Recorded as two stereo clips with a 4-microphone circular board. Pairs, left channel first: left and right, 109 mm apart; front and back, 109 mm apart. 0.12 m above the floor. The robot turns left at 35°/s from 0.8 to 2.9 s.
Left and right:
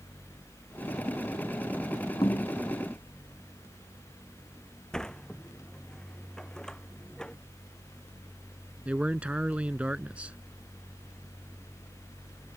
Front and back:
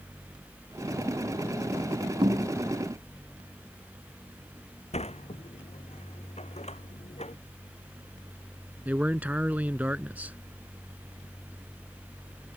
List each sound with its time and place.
2.2 s knocking: 140° left; by 2.5 s 130° left
4.9 s a sliding door: 5° left
8.8 s a man speaking: 140° right